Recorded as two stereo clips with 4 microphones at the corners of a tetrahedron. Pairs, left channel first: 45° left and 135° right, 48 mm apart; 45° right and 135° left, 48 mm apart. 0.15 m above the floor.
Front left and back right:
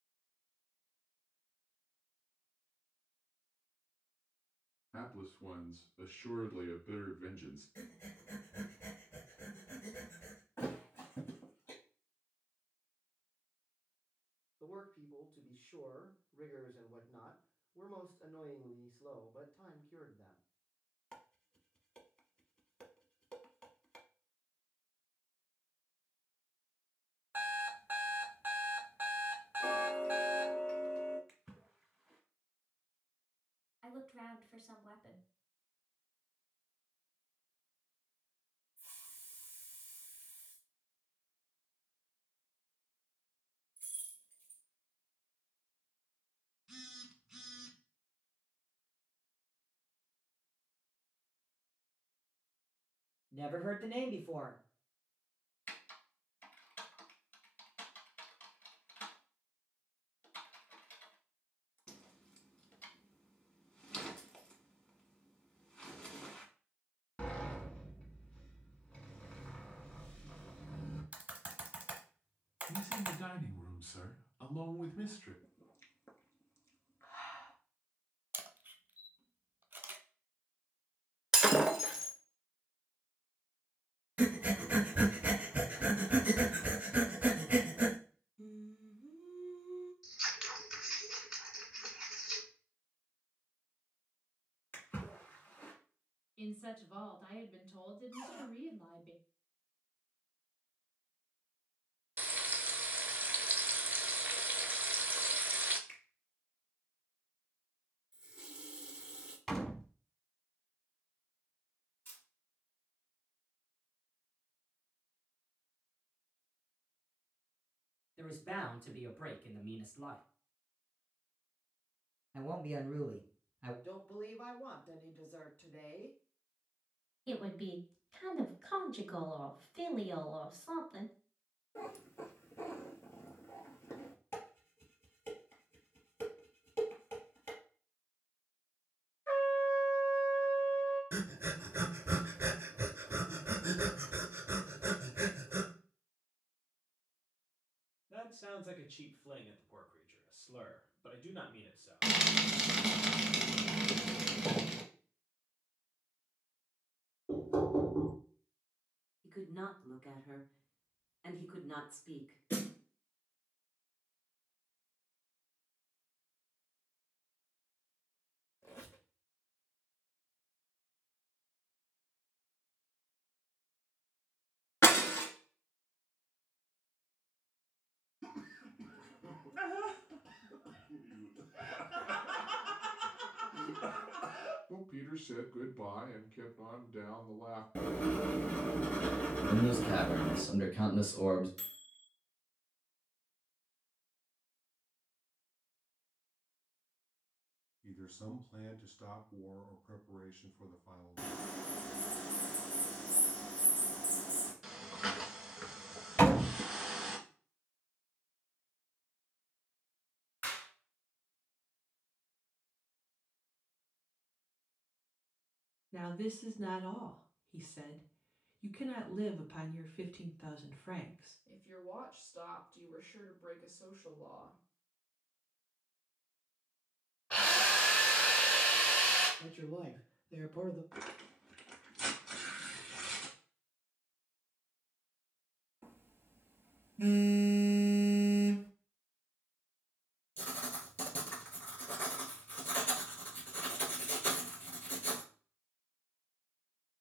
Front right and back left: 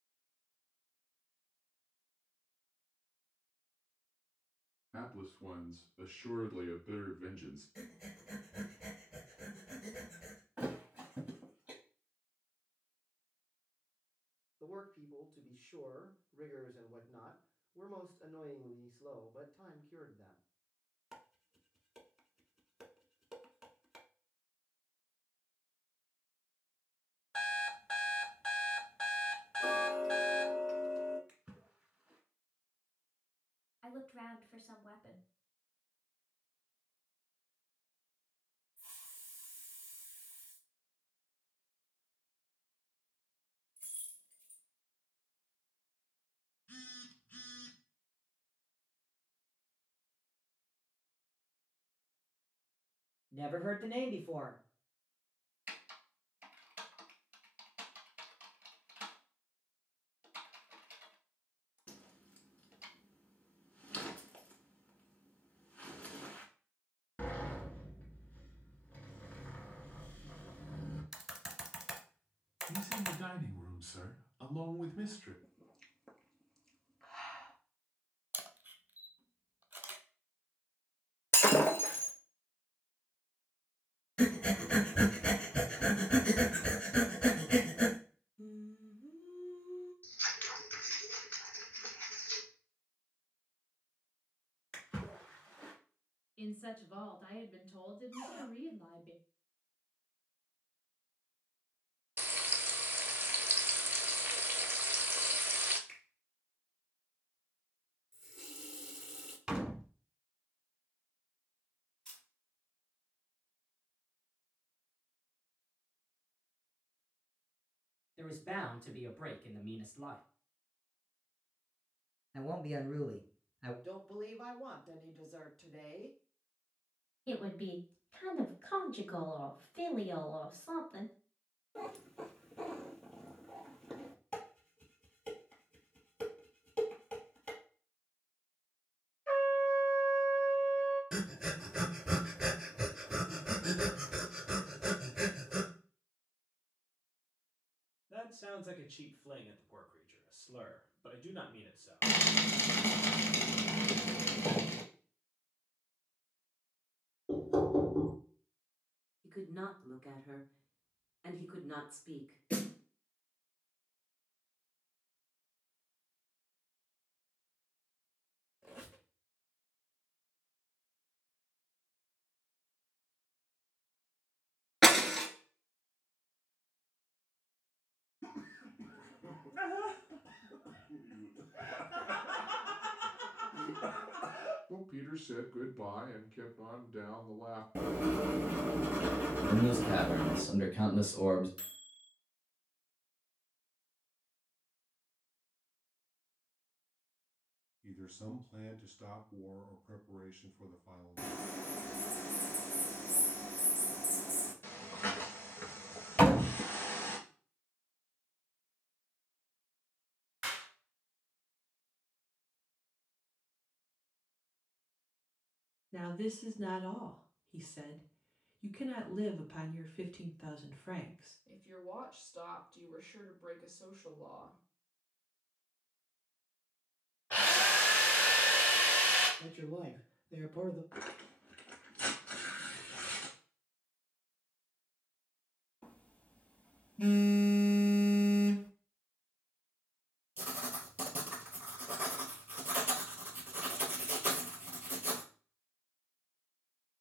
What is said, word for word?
Hapless ones, assuredly a bitter vengeance. The work people, to be sure, riggers and whatnot, were most annoyingly slow, but time cured them. I looked round for some weapon. Never heard the name before. He's in the dining room, sir, along with Mistress. In such vault, I had been told, did Mister Reed lie be? There is bound to be a break in the meanest lie. I won't be unruly. I don't believe I want any dessert today. It would be kind of conjugal or filial or something. That sounds like a cheap fling at the poor creature, a slur, but I do not mean it so. He could not look at her, and he could not speak. Well, Peter said goodbye and kept on down the laughter. In those caverns, under countless orbs, either some plan to stop war or preparation for the final war. Now this is not all, he said. You cannot live upon your fifteen thousand francs. If your watch stopped, you were sure to break a social law. That's your life. They are part of the...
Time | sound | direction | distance
4.9 | a man speaking | 80° left | 1.8 m
7.8 | breathing | 55° left | 1.8 m
10.6 | a thud | 75° left | 1.4 m
14.6 | a man speaking | 30° left | 1.7 m
21.1 | dishes clattering | 65° left | 0.7 m
27.3 | an alarm clock | 110° right | 0.6 m
29.6 | ticking | 50° left | 1.0 m
31.3 | a splash | 140° left | 1.3 m
33.8 | a woman speaking | 55° right | 1.5 m
38.8 | a hiss | 15° left | 2.5 m
43.8 | keys jangling | 5° left | 1.9 m
46.7 | a phone buzzing | 55° right | 0.7 m
53.3 | a man speaking | 10° left | 1.5 m
55.7 | typing on a keyboard | 80° left | 1.1 m
61.9 | a whoosh | 15° right | 0.9 m
67.2 | a sliding door | 10° right | 0.8 m
71.1 | typing on a keyboard | 150° right | 1.0 m
72.7 | a man speaking | 45° left | 1.5 m
75.4 | a pop | 35° left | 0.8 m
78.3 | a camera shutter | straight behind | 0.7 m
81.3 | breaking glass | 55° right | 0.8 m
84.2 | breathing | 100° right | 0.7 m
88.4 | singing | 60° right | 0.8 m
90.0 | scissors | 60° right | 1.4 m
94.7 | a splash | 20° left | 1.6 m
96.4 | a woman speaking | 5° right | 1.5 m
98.1 | a cupboard door | 5° left | 2 m
102.2 | frying | 175° left | 0.5 m
105.9 | a finger snap | 25° left | 1.9 m
108.1 | a running tap | 170° right | 0.8 m
109.5 | a door slam | 110° left | 0.7 m
112.0 | a camera shutter | 30° left | 2 m
118.2 | a man speaking | 15° left | 2.5 m
122.3 | a man speaking | 155° right | 1.2 m
123.8 | a woman speaking | 40° left | 1.7 m
127.3 | a woman speaking | 30° right | 1.6 m
131.8 | a cat meowing | 35° left | 0.8 m
134.3 | dishes clattering | 20° left | 2.5 m
139.3 | a trumpet | 15° left | 1.0 m
141.1 | breathing | 150° right | 0.5 m
148.1 | a man speaking | 15° left | 1.5 m
152.0 | frying | 55° right | 1.0 m
157.3 | knocking | 45° left | 1.0 m
159.2 | a woman speaking | 30° left | 1.7 m
162.5 | a snare drum | 10° left | 1.2 m
168.6 | a squeak | 65° left | 1.3 m
174.8 | breaking glass | 40° left | 0.6 m
178.2 | laughter | 55° right | 1.5 m
184.7 | a man speaking | 40° left | 1.0 m
187.8 | writing | 90° left | 0.9 m
189.4 | a man speaking | 5° right | 2 m
191.6 | a microwave | 115° left | 1.0 m
197.8 | a man speaking | 75° left | 1.8 m
201.2 | a bird | 10° right | 0.9 m
204.6 | breathing | 55° right | 1.0 m
206.2 | a door slam | 10° left | 2 m
210.4 | a clap | 60° left | 1.9 m
215.9 | a woman speaking | 15° left | 1.7 m
221.5 | a woman speaking | 35° left | 2 m
227.3 | a drill | 5° right | 2.5 m
229.4 | a man speaking | 10° right | 1.5 m
230.9 | tearing paper | 35° right | 1.2 m
235.8 | a phone buzzing | 105° right | 0.6 m
240.4 | writing | 85° left | 0.8 m